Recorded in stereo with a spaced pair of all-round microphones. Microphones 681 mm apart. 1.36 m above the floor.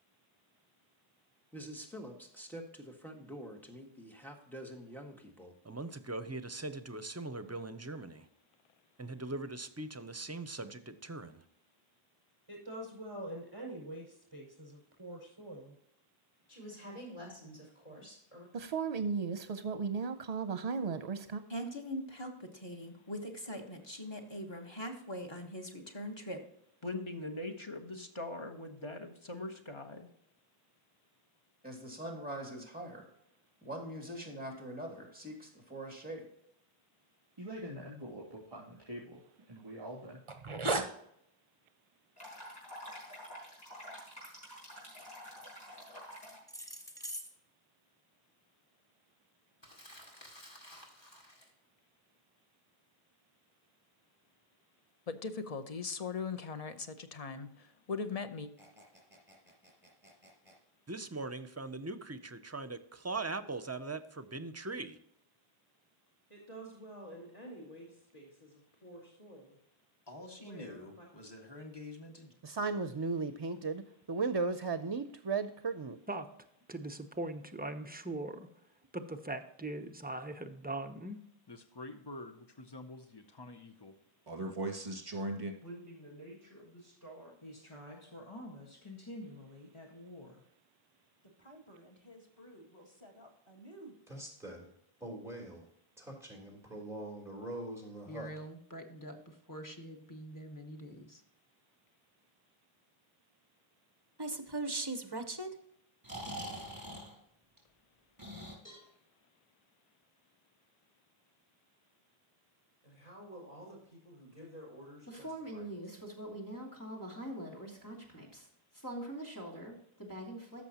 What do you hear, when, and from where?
1.5 s a man speaking: 5° left (ahead or behind), 1.6 m
5.7 s a man speaking: 25° right (ahead or behind), 0.6 m
12.5 s a woman speaking: 35° right (ahead or behind), 5.5 m
16.5 s a woman speaking: 60° left (ahead or behind), 5 m
18.5 s a woman speaking: 65° right (ahead or behind), 0.7 m
21.5 s a woman speaking: 40° left (ahead or behind), 1.5 m
26.8 s a man speaking: 45° left (ahead or behind), 1.1 m
31.6 s a man speaking: 15° right (ahead or behind), 2.5 m
37.4 s a man speaking: 45° right (ahead or behind), 3 m
40.3 s a zipper: 45° right (ahead or behind), 1.0 m
42.2 s dripping: 35° left (ahead or behind), 4.5 m
46.5 s keys jangling: 5° left (ahead or behind), 1.0 m
49.6 s crumpling: 40° left (ahead or behind), 2 m
55.1 s a woman speaking: 60° left (ahead or behind), 0.8 m
58.6 s a squeak: 30° right (ahead or behind), 4 m
60.9 s a man speaking: 25° right (ahead or behind), 0.5 m
66.3 s a woman speaking: 50° left (ahead or behind), 2.5 m
70.1 s a man speaking: 35° left (ahead or behind), 1.8 m
72.4 s a man speaking: 40° right (ahead or behind), 0.5 m
76.1 s a woman speaking: 15° right (ahead or behind), 0.7 m
81.5 s a man speaking: 40° left (ahead or behind), 0.7 m
84.3 s a man speaking: 50° right (ahead or behind), 2 m
85.6 s a man speaking: 20° left (ahead or behind), 6 m
87.4 s a woman speaking: 45° left (ahead or behind), 1.6 m
91.2 s a woman speaking: 40° left (ahead or behind), 2 m
94.1 s a man speaking: 5° right (ahead or behind), 3.5 m
98.0 s a woman speaking: 30° left (ahead or behind), 1.2 m
104.2 s a woman speaking: 35° right (ahead or behind), 1.0 m
106.0 s snoring: 30° right (ahead or behind), 5 m
108.7 s a cowbell: 40° left (ahead or behind), 5.5 m
112.8 s a man speaking: 70° left (ahead or behind), 5.5 m
115.1 s a woman speaking: 30° left (ahead or behind), 3 m